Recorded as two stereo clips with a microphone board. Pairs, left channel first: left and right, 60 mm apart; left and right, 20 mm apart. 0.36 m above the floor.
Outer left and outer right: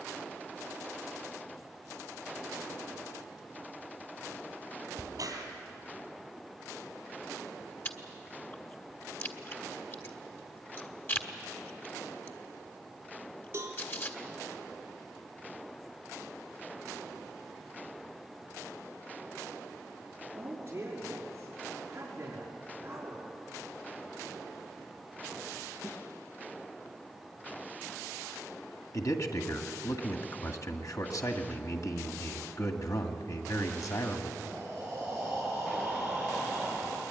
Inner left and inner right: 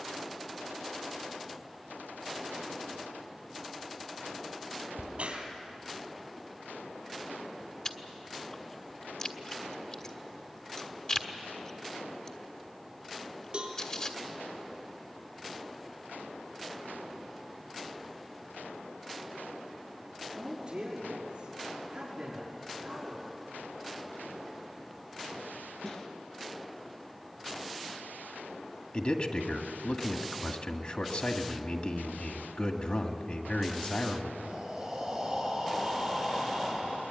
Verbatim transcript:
A ditch digger, looking at the question short-sightedly, may deem a good drunk a very desirable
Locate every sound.
5.0 s a crack: 70° right (ahead or behind), 3 m
7.8 s chewing: 35° left (ahead or behind), 1.5 m
13.5 s a cowbell: 45° right (ahead or behind), 3 m
20.3 s a man speaking: 35° right (ahead or behind), 5.5 m
25.8 s a snare drum: 35° left (ahead or behind), 2.5 m
28.9 s a man speaking: 65° left (ahead or behind), 1.9 m
34.4 s breathing: 10° right (ahead or behind), 7 m